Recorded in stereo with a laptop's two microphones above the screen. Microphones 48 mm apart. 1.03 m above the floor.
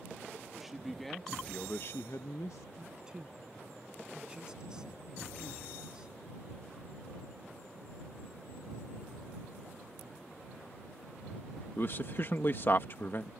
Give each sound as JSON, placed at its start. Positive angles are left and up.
{"t": 0.5, "sound": "a man speaking", "side_deg": -5}
{"t": 2.8, "sound": "a man speaking", "side_deg": -15}
{"t": 11.8, "sound": "a man speaking", "side_deg": 45}